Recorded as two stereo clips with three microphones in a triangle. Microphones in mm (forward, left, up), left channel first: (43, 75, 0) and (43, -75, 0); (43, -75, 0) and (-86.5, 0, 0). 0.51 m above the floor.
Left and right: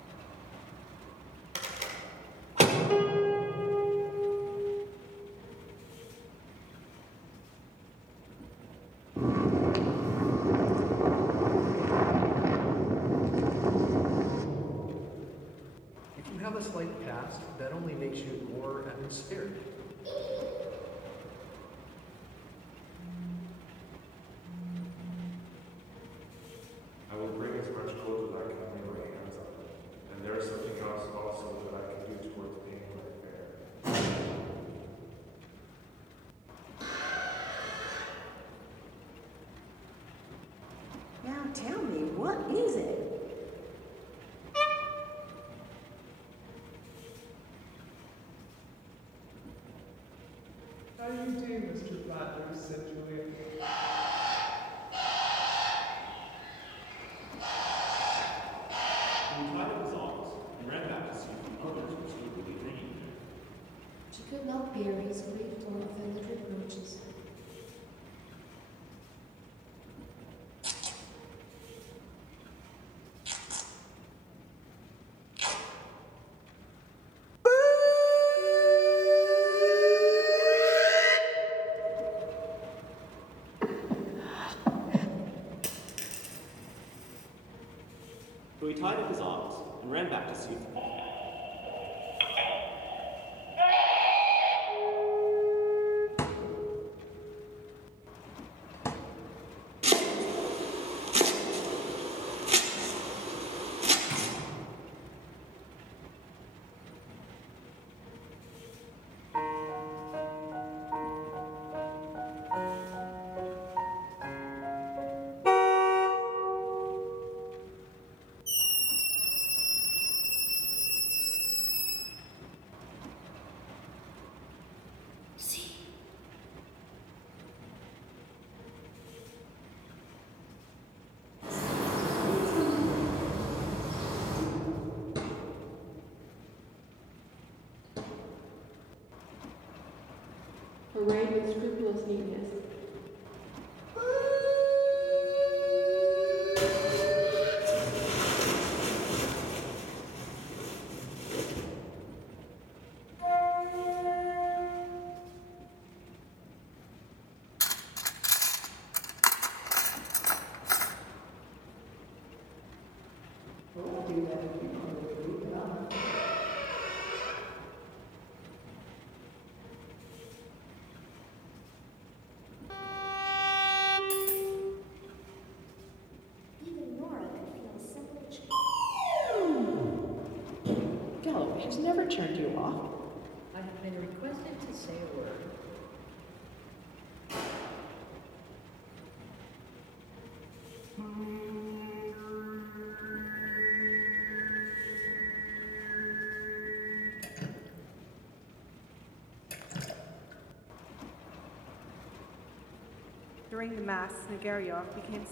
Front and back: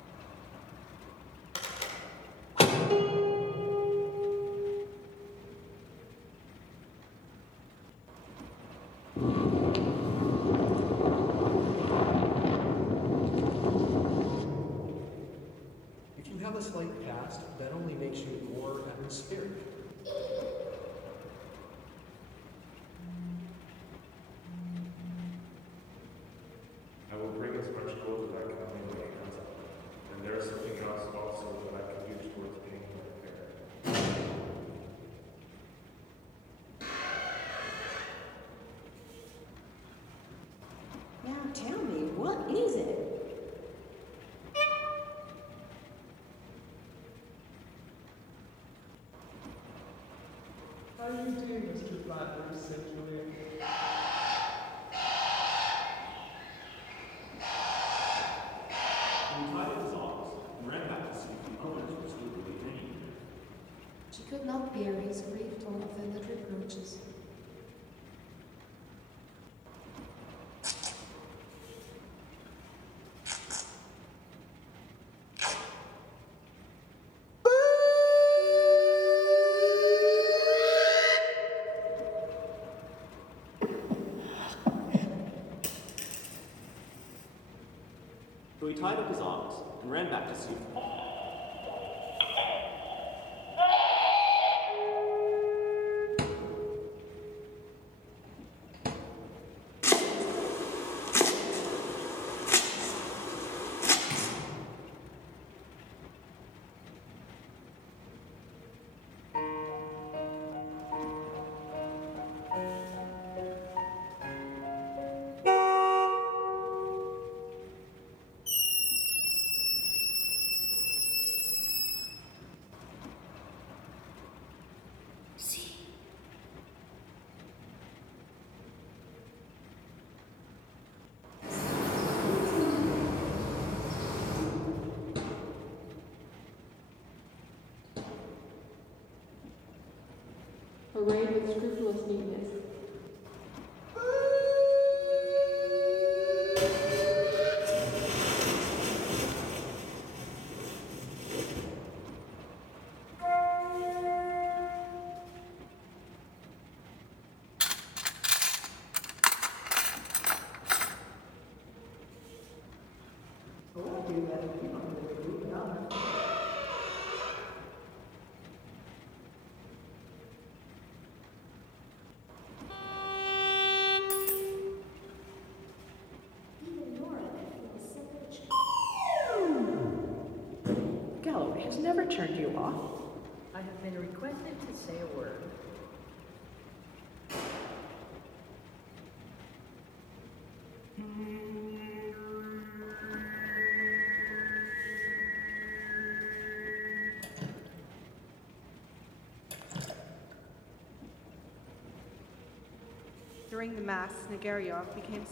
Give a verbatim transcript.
Slight past, that only makes you more atmospheric. I will bring as much gold as I can lay my hands on, and there is something else also that I can use towards paying my fare. Now tell me, what is it? How are you doing, Mister Butler, said Julian? We tied his ox and ran back to see if the others were still really green. She could not bear his grief or offended reproaches. So he tied up his ox and ran back to see if the arrayed with scrupulous neatness. Has never turned you off. I have been requested to say a word. During the Mass, Snegiryov became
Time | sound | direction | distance
1.6 | a rattle | 65° right | 2 m
2.9 | a piano | 165° right | 0.5 m
9.2 | snoring | 30° right | 0.9 m
16.1 | a man speaking | 10° left | 2.0 m
20.0 | a giggle | 55° right | 4 m
23.0 | a phone buzzing | 65° right | 2.5 m
27.1 | a man speaking | 40° right | 5 m
33.8 | a whoosh | 20° right | 4.5 m
36.8 | a squeak | 25° right | 2 m
41.2 | a woman speaking | 30° right | 1.3 m
44.5 | a violin | 5° left | 1.3 m
51.0 | a woman speaking | 85° right | 1.8 m
53.3 | a bird | 35° right | 5 m
59.3 | a man speaking | 85° right | 5.5 m
64.1 | a woman speaking | 120° right | 3.5 m
70.6 | tearing paper | 140° right | 1.2 m
77.5 | a scream | 25° left | 1.0 m
83.6 | breathing | 175° right | 0.9 m
85.6 | a dropped coin | straight ahead | 1.6 m
88.6 | a man speaking | 70° right | 1.3 m
90.8 | a baby crying | 85° right | 1.6 m
94.7 | a flute | 95° right | 1.0 m
96.2 | a thud | 160° left | 0.8 m
99.8 | chopping | 95° right | 1.4 m
104.1 | tapping | 10° right | 5.5 m
109.3 | a piano | 15° right | 0.8 m
115.4 | a car horn | straight behind | 3.5 m
118.5 | a scream | 30° right | 2 m
125.4 | whispering | 50° right | 4 m
131.4 | a bird | 40° right | 4.5 m
135.2 | a thud | 150° right | 2.5 m
140.9 | a woman speaking | 75° right | 1.1 m
143.9 | a scream | 145° right | 3 m
146.6 | tearing paper | 125° left | 1.9 m
153.2 | a flute | 45° left | 1.4 m
157.6 | cutlery clinking | 75° left | 0.5 m
163.7 | a man speaking | 100° right | 5.5 m
165.9 | a squeak | 105° left | 1.2 m
172.7 | a violin | 25° left | 0.7 m
174.1 | a dropped coin | 40° left | 2 m
176.6 | a woman speaking | straight ahead | 4 m
178.5 | crushing | 135° right | 1.5 m
181.2 | a woman speaking | 80° left | 1.5 m
183.5 | a man speaking | 105° right | 1.7 m
187.3 | a gunshot | 50° right | 6.5 m
191.0 | singing | 30° right | 1.4 m
197.2 | dripping | 100° left | 0.9 m
203.5 | a woman speaking | 45° left | 0.7 m